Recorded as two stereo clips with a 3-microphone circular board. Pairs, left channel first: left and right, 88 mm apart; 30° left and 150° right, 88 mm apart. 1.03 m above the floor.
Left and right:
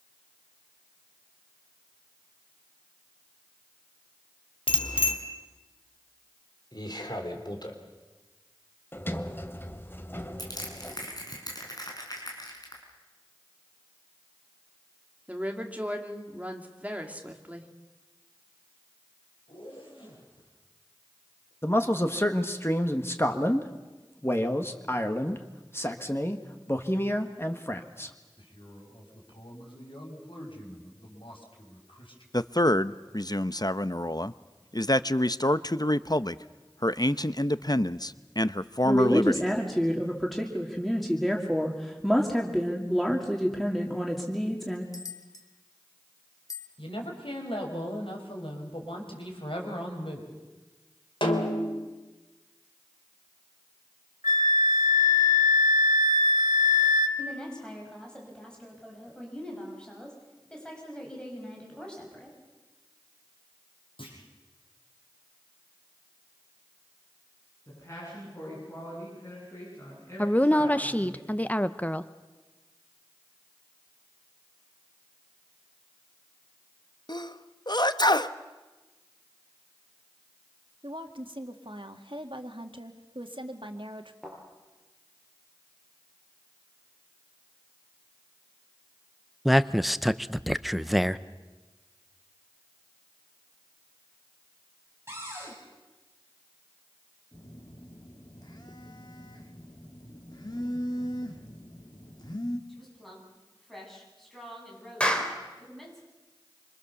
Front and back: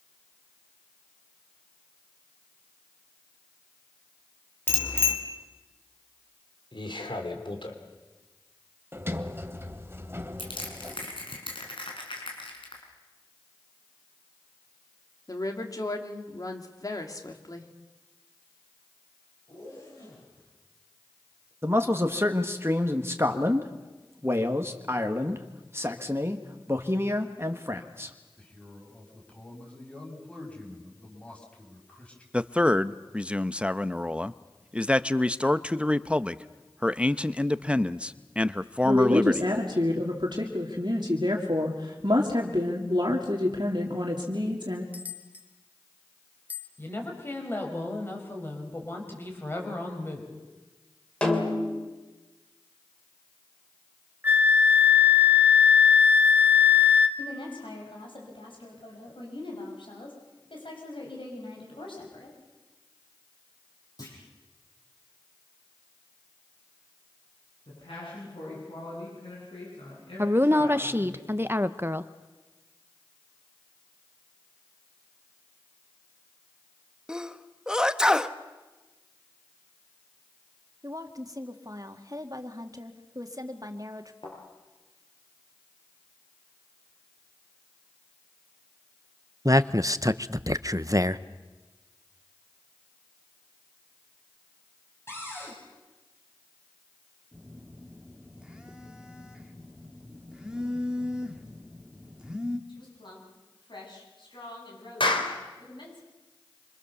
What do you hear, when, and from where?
4.7 s a bicycle bell: 90° left, 2.5 m
6.7 s a man speaking: 50° left, 3.5 m
8.9 s a sliding door: 150° left, 1.4 m
10.4 s crushing: 45° left, 5.5 m
15.3 s a woman speaking: 15° right, 2.5 m
19.5 s a zipper: 70° left, 8.5 m
21.6 s a man speaking: 150° left, 1.6 m
28.4 s a man speaking: 105° left, 5.5 m
32.3 s a man speaking: 135° left, 0.8 m
38.8 s a woman speaking: straight behind, 2.5 m
44.9 s a bell: 140° left, 2 m
46.8 s a woman speaking: 95° left, 5 m
51.2 s a snare drum: 110° left, 3 m
54.2 s a flute: 85° right, 1.2 m
57.2 s a woman speaking: 10° left, 6 m
64.0 s a clunk: 70° left, 7.5 m
67.7 s a man speaking: 35° left, 9.5 m
70.2 s a woman speaking: 160° left, 1.0 m
77.1 s a sneeze: 130° left, 1.0 m
80.8 s a woman speaking: 105° right, 2 m
84.2 s a thud: 5° left, 7.5 m
89.5 s a man speaking: straight behind, 0.7 m
95.1 s a cupboard door: 30° right, 8.5 m
97.3 s a phone buzzing: 130° left, 2 m
102.7 s a woman speaking: 5° left, 9.5 m
105.0 s a clap: 10° left, 3.5 m